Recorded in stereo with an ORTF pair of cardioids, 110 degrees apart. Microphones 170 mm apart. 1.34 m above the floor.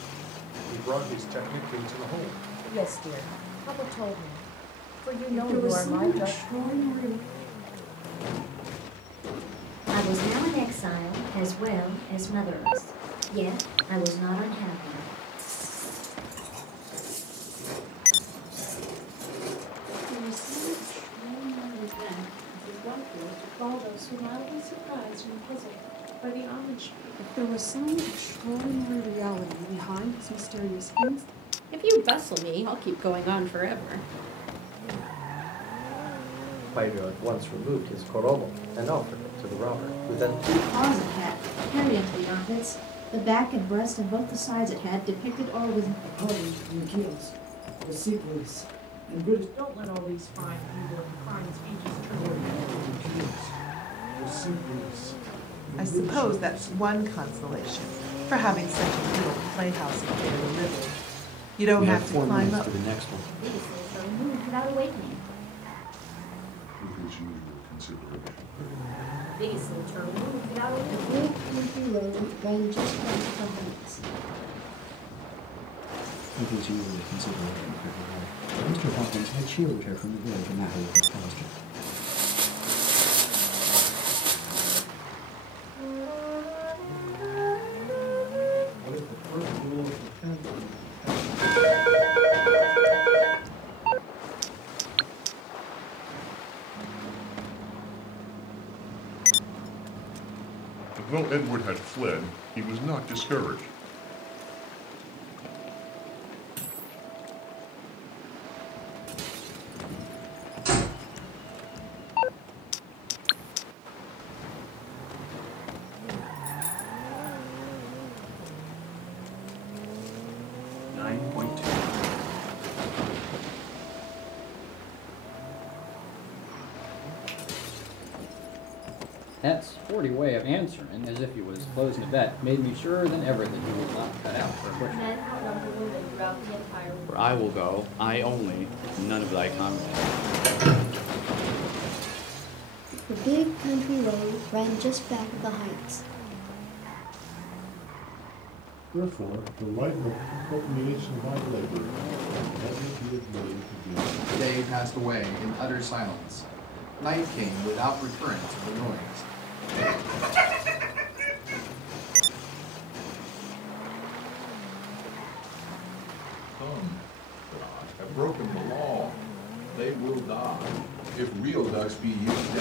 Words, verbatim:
We brought these technically to the home. Yes, dear. Papa told me. For you know you are my daughter. I was now in exile as well as motherless. Yet I was not unhappy. Who loudly surprised and puzzled by the homage. If there was some extraordinary reality behind his mysterious hints. If you bustle me, I'll keep going on forever. Pyro at once removed his coromo and offered it to the robber, who then took the closet hat, carried into the armpits. The back and breast and both the sides it had depicted or with holding Nikhil's, the sequels, and British. Don't let all these fine evil and crimes ages turn. I suppose that's one consolation for having such a little playhouse up there to live in. You don't we have, have to climb up. To the next one. These things are removed without awakening. These things are removed without awakening. The hero ran just from the companies. Maybe you would consider it. Mister Hawkins had shielded her from the village in that whole pasture. Though Edward had fled, he was not discouraged. nine point two. That's forty way of answering, as if he was closing a bet, made me surer than ever that he was not cut out for a butcher. Men outnumber women throughout the empire. Where I will go, I only, none of thy comrades. The big country road ran just back of the heights. Therefore, the right of appropriation of my labor had to be admitted to be. The day passed away in utter silence. Night came without recurrence of the noise. Some gods have broken the law. They will die. If real ducks be used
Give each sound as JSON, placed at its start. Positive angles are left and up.
{"t": 0.7, "sound": "a man speaking", "azimuth_deg": -20, "distance_m": 0.9}
{"t": 2.7, "sound": "a woman speaking", "azimuth_deg": 15, "distance_m": 0.7}
{"t": 5.3, "sound": "a woman speaking", "azimuth_deg": -50, "distance_m": 3.0}
{"t": 9.9, "sound": "a woman speaking", "azimuth_deg": -55, "distance_m": 2.5}
{"t": 15.4, "sound": "chewing", "azimuth_deg": -60, "distance_m": 3.5}
{"t": 19.9, "sound": "a woman speaking", "azimuth_deg": -50, "distance_m": 1.0}
{"t": 22.0, "sound": "a woman speaking", "azimuth_deg": -55, "distance_m": 1.5}
{"t": 23.6, "sound": "a woman speaking", "azimuth_deg": -50, "distance_m": 2.5}
{"t": 27.2, "sound": "a woman speaking", "azimuth_deg": -20, "distance_m": 0.6}
{"t": 31.7, "sound": "a woman speaking", "azimuth_deg": -55, "distance_m": 0.6}
{"t": 36.8, "sound": "a man speaking", "azimuth_deg": -20, "distance_m": 0.9}
{"t": 40.4, "sound": "a woman speaking", "azimuth_deg": -30, "distance_m": 1.7}
{"t": 46.0, "sound": "a man speaking", "azimuth_deg": -40, "distance_m": 2.0}
{"t": 49.5, "sound": "a woman speaking", "azimuth_deg": -70, "distance_m": 3.0}
{"t": 52.0, "sound": "a man speaking", "azimuth_deg": -50, "distance_m": 3.5}
{"t": 55.8, "sound": "a woman speaking", "azimuth_deg": -5, "distance_m": 0.9}
{"t": 61.8, "sound": "a man speaking", "azimuth_deg": -35, "distance_m": 0.9}
{"t": 63.3, "sound": "a woman speaking", "azimuth_deg": -65, "distance_m": 0.9}
{"t": 66.8, "sound": "a man speaking", "azimuth_deg": -65, "distance_m": 1.8}
{"t": 69.2, "sound": "a woman speaking", "azimuth_deg": -65, "distance_m": 2.0}
{"t": 70.9, "sound": "a woman speaking", "azimuth_deg": -45, "distance_m": 2.5}
{"t": 76.4, "sound": "a man speaking", "azimuth_deg": 30, "distance_m": 0.7}
{"t": 81.8, "sound": "tearing paper", "azimuth_deg": -30, "distance_m": 0.6}
{"t": 85.8, "sound": "a flute", "azimuth_deg": -25, "distance_m": 1.0}
{"t": 88.8, "sound": "a man speaking", "azimuth_deg": -65, "distance_m": 3.0}
{"t": 91.4, "sound": "a phone ringing", "azimuth_deg": -45, "distance_m": 1.6}
{"t": 96.7, "sound": "a microwave", "azimuth_deg": -35, "distance_m": 1.9}
{"t": 101.0, "sound": "a man speaking", "azimuth_deg": 0, "distance_m": 0.8}
{"t": 106.6, "sound": "a dropped coin", "azimuth_deg": -55, "distance_m": 3.0}
{"t": 110.7, "sound": "a door slam", "azimuth_deg": -60, "distance_m": 1.9}
{"t": 116.3, "sound": "keys jangling", "azimuth_deg": -15, "distance_m": 0.9}
{"t": 120.9, "sound": "a man speaking", "azimuth_deg": -70, "distance_m": 1.4}
{"t": 127.3, "sound": "a finger snap", "azimuth_deg": -60, "distance_m": 1.4}
{"t": 129.4, "sound": "a man speaking", "azimuth_deg": 70, "distance_m": 0.5}
{"t": 134.9, "sound": "a woman speaking", "azimuth_deg": -45, "distance_m": 2.5}
{"t": 137.1, "sound": "a man speaking", "azimuth_deg": 45, "distance_m": 0.6}
{"t": 140.4, "sound": "dripping", "azimuth_deg": -40, "distance_m": 0.9}
{"t": 143.1, "sound": "a woman speaking", "azimuth_deg": -45, "distance_m": 0.9}
{"t": 148.9, "sound": "a man speaking", "azimuth_deg": -45, "distance_m": 2.5}
{"t": 154.3, "sound": "a man speaking", "azimuth_deg": -35, "distance_m": 1.6}
{"t": 159.8, "sound": "laughter", "azimuth_deg": -40, "distance_m": 1.1}
{"t": 166.6, "sound": "a man speaking", "azimuth_deg": 70, "distance_m": 0.8}
{"t": 171.2, "sound": "a man speaking", "azimuth_deg": -60, "distance_m": 3.5}